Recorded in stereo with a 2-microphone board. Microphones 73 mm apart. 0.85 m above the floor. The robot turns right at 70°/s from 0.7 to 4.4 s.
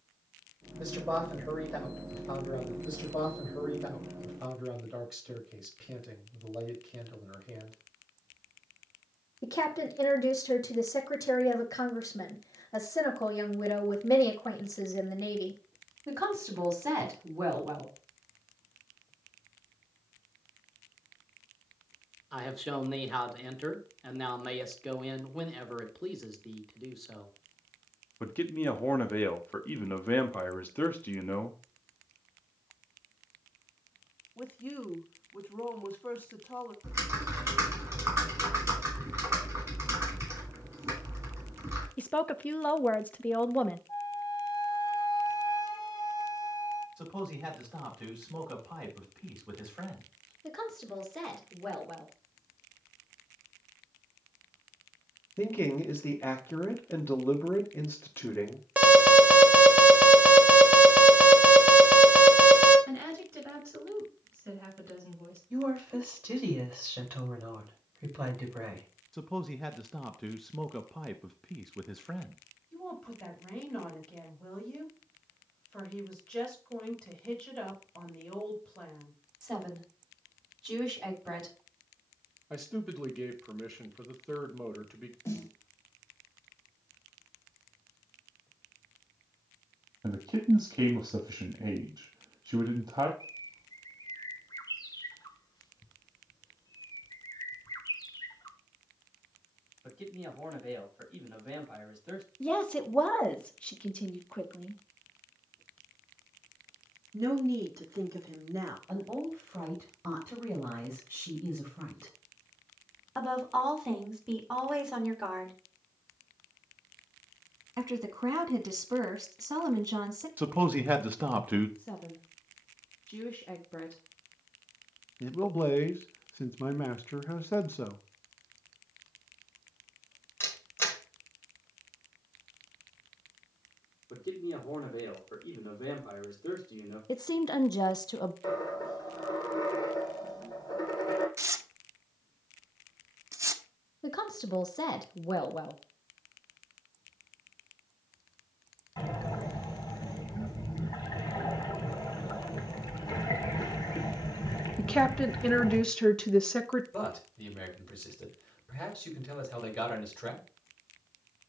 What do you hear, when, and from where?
0.8 s a man speaking: 55° right, 4.5 m; by 2.7 s 85° left, 4.5 m
2.8 s a man speaking: 75° left, 3.5 m; by 7.8 s 175° right, 3.5 m
9.4 s a woman speaking: 55° left (ahead or behind), 1.5 m
16.1 s a woman speaking: 40° right (ahead or behind), 2.5 m
22.3 s a man speaking: centre (ahead or behind), 1.3 m
28.2 s a man speaking: 25° left (ahead or behind), 1.1 m
34.4 s a woman speaking: 25° left (ahead or behind), 1.2 m
36.8 s typing on a keyboard: 35° right (ahead or behind), 3 m
42.0 s a woman speaking: 20° left (ahead or behind), 0.6 m
43.9 s a flute: 65° left (ahead or behind), 1.8 m
47.0 s a man speaking: 10° right (ahead or behind), 4.5 m
50.4 s a woman speaking: 5° left (ahead or behind), 1.9 m
55.4 s a man speaking: 30° left (ahead or behind), 1.7 m
58.8 s an alarm: 20° right (ahead or behind), 0.9 m
62.9 s a woman speaking: 30° right (ahead or behind), 4.5 m
65.5 s a woman speaking: 20° right (ahead or behind), 4 m
69.1 s a man speaking: 5° left (ahead or behind), 0.6 m
72.7 s a woman speaking: 10° left (ahead or behind), 3.5 m
79.4 s a woman speaking: 10° right (ahead or behind), 5 m
82.5 s a man speaking: centre (ahead or behind), 1.1 m
85.2 s a snare drum: 40° left (ahead or behind), 1.3 m
90.0 s a man speaking: 60° right (ahead or behind), 1.2 m
93.2 s a bird: 65° left (ahead or behind), 0.9 m
99.8 s a man speaking: 10° right (ahead or behind), 4 m
102.4 s a woman speaking: 15° left (ahead or behind), 1.2 m
107.1 s a woman speaking: 45° right (ahead or behind), 2 m
108.9 s a woman speaking: 25° right (ahead or behind), 4.5 m
113.2 s a woman speaking: 10° right (ahead or behind), 2.5 m
117.8 s a woman speaking: 55° right (ahead or behind), 1.4 m
120.4 s a man speaking: 25° right (ahead or behind), 0.8 m
121.8 s a woman speaking: 25° left (ahead or behind), 1.0 m
125.2 s a man speaking: 30° left (ahead or behind), 0.7 m
130.4 s a camera shutter: 30° left (ahead or behind), 1.6 m
134.1 s a man speaking: 70° left (ahead or behind), 2 m
137.1 s a woman speaking: 65° left (ahead or behind), 0.7 m
138.4 s a dropped coin: 65° left (ahead or behind), 1.9 m
141.4 s tearing paper: 40° right (ahead or behind), 0.6 m
144.0 s a woman speaking: 65° left (ahead or behind), 0.8 m
149.0 s breathing: 75° left (ahead or behind), 2 m
154.8 s a woman speaking: 10° left (ahead or behind), 0.9 m
156.9 s a man speaking: 15° left (ahead or behind), 3 m